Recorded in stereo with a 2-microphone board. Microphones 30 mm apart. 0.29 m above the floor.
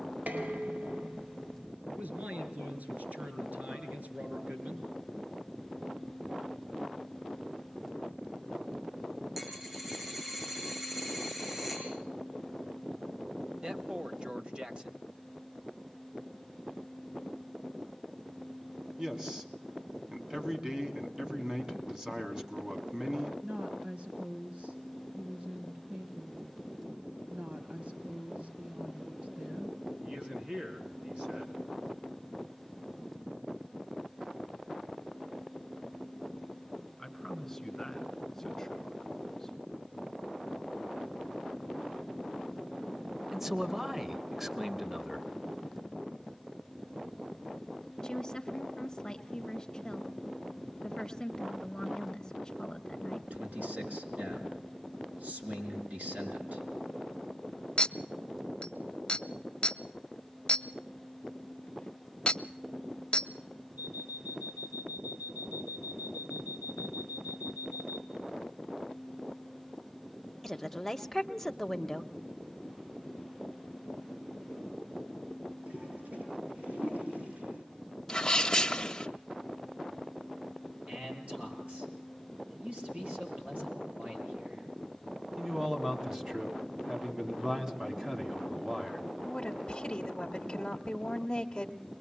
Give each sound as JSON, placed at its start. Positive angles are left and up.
{"t": 0.3, "sound": "dishes clattering", "side_deg": -70, "distance_m": 4.0}
{"t": 1.9, "sound": "a man speaking", "side_deg": -65, "distance_m": 5.5}
{"t": 9.4, "sound": "a dropped coin", "side_deg": -10, "distance_m": 7.0}
{"t": 13.6, "sound": "a man speaking", "side_deg": -35, "distance_m": 1.0}
{"t": 19.0, "sound": "a man speaking", "side_deg": -25, "distance_m": 2.0}
{"t": 23.4, "sound": "a woman speaking", "side_deg": -45, "distance_m": 1.8}
{"t": 30.0, "sound": "a man speaking", "side_deg": -45, "distance_m": 4.0}
{"t": 37.0, "sound": "a man speaking", "side_deg": 5, "distance_m": 2.5}
{"t": 43.3, "sound": "a man speaking", "side_deg": -10, "distance_m": 0.9}
{"t": 48.0, "sound": "a woman speaking", "side_deg": 25, "distance_m": 1.7}
{"t": 53.3, "sound": "a man speaking", "side_deg": -70, "distance_m": 4.5}
{"t": 57.8, "sound": "a clink", "side_deg": 40, "distance_m": 0.6}
{"t": 63.8, "sound": "an alarm clock", "side_deg": -75, "distance_m": 6.0}
{"t": 70.4, "sound": "a woman speaking", "side_deg": 10, "distance_m": 1.0}
{"t": 75.7, "sound": "a toilet flushing", "side_deg": -70, "distance_m": 8.0}
{"t": 78.1, "sound": "a sneeze", "side_deg": 25, "distance_m": 0.9}
{"t": 80.9, "sound": "a man speaking", "side_deg": -50, "distance_m": 6.0}
{"t": 85.4, "sound": "a man speaking", "side_deg": -20, "distance_m": 2.5}
{"t": 89.2, "sound": "a woman speaking", "side_deg": 30, "distance_m": 1.3}